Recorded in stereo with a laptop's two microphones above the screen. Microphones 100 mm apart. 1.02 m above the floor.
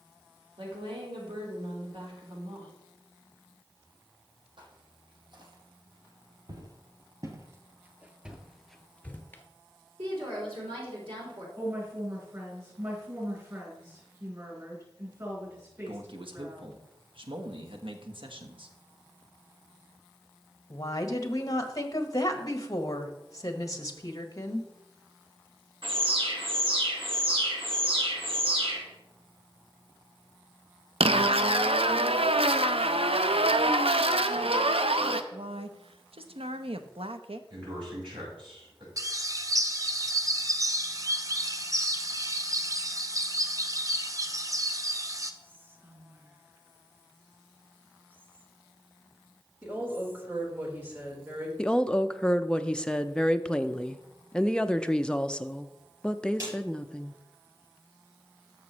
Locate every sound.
0.6 s a woman speaking: 75° right (ahead or behind), 3.5 m
4.6 s footsteps: 55° right (ahead or behind), 3 m; by 9.4 s 25° left (ahead or behind), 1.1 m
10.0 s a woman speaking: 65° right (ahead or behind), 3.5 m
11.6 s a woman speaking: 35° right (ahead or behind), 4.5 m
15.9 s a man speaking: 60° right (ahead or behind), 1.3 m
20.7 s a woman speaking: 35° left (ahead or behind), 1.5 m
25.8 s an alarm: 70° right (ahead or behind), 2 m
31.0 s a zipper: 80° right, 0.5 m
35.3 s a woman speaking: 75° right (ahead or behind), 0.8 m
37.5 s a man speaking: 60° right (ahead or behind), 5 m
39.0 s a bird: 35° right (ahead or behind), 0.5 m
45.4 s whispering: 20° right (ahead or behind), 1.1 m
49.6 s a woman speaking: 20° right (ahead or behind), 4 m
51.6 s a woman speaking: 10° left (ahead or behind), 0.5 m
56.4 s a snare drum: 35° right (ahead or behind), 4 m